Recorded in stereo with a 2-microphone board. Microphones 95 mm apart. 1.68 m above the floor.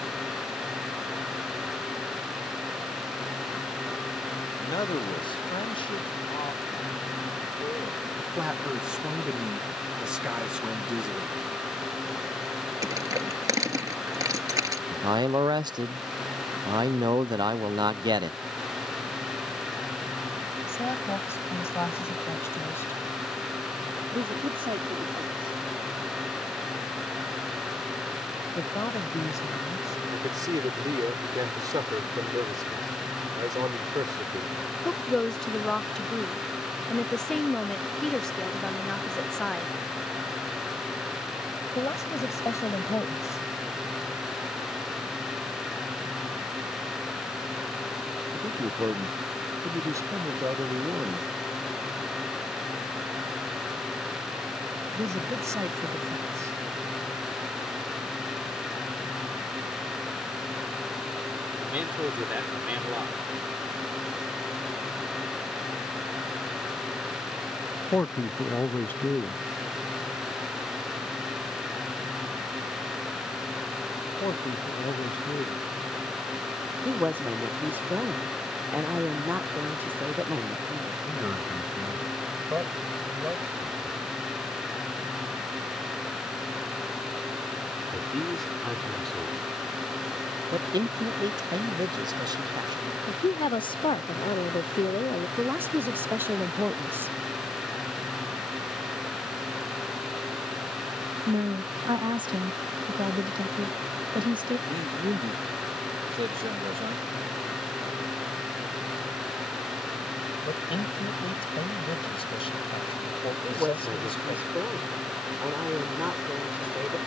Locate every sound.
4.6 s a man speaking: 40° left (ahead or behind); by 8.1 s 45° left (ahead or behind)
8.2 s a man speaking: 10° right (ahead or behind)
12.8 s crushing: 40° right (ahead or behind)
14.9 s a man speaking: 50° right (ahead or behind)
20.7 s a woman speaking: 25° left (ahead or behind)
24.1 s a man speaking: 75° right (ahead or behind)
28.6 s a woman speaking: 35° left (ahead or behind)
30.1 s a man speaking: 45° right (ahead or behind)
34.9 s a woman speaking: 5° left (ahead or behind)
41.8 s a woman speaking: 35° left (ahead or behind)
48.3 s a man speaking: 35° right (ahead or behind)
55.0 s a man speaking: 35° right (ahead or behind)
61.6 s a man speaking: 15° right (ahead or behind)
67.9 s a man speaking: 20° left (ahead or behind)
74.2 s a man speaking: 60° left (ahead or behind)
76.8 s a woman speaking: 20° right (ahead or behind)
81.0 s a man speaking: 20° right (ahead or behind)
87.9 s a man speaking: centre (ahead or behind)
90.5 s a man speaking: 50° right (ahead or behind)
93.1 s a woman speaking: 70° left (ahead or behind)
95.4 s a woman speaking: 25° right (ahead or behind)
101.3 s a woman speaking: 60° right (ahead or behind)
104.7 s a man speaking: 75° right (ahead or behind)
110.5 s a man speaking: 90° left
113.4 s a woman speaking: 20° right (ahead or behind)